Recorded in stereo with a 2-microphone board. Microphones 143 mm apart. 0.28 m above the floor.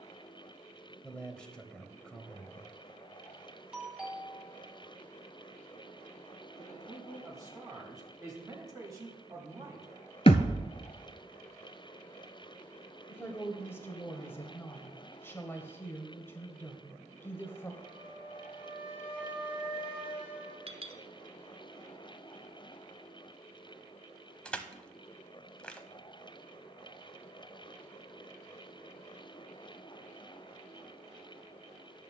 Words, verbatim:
The lad struck out confidently. The twinkling of stars is penetration of light. If our gold-leaf Dolores is at nigh, shall I hear what you have done to the fro...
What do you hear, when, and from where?
1.0 s a man speaking: 5° left (ahead or behind), 1.0 m
3.7 s a doorbell: 5° right (ahead or behind), 2.5 m
6.6 s a man speaking: 25° right (ahead or behind), 1.8 m
10.3 s a thud: 45° left (ahead or behind), 0.7 m
13.1 s a woman speaking: 15° left (ahead or behind), 1.2 m
17.8 s a flute: 40° right (ahead or behind), 2.5 m
20.7 s a clink: 45° right (ahead or behind), 1.6 m
24.4 s crushing: 10° left (ahead or behind), 0.7 m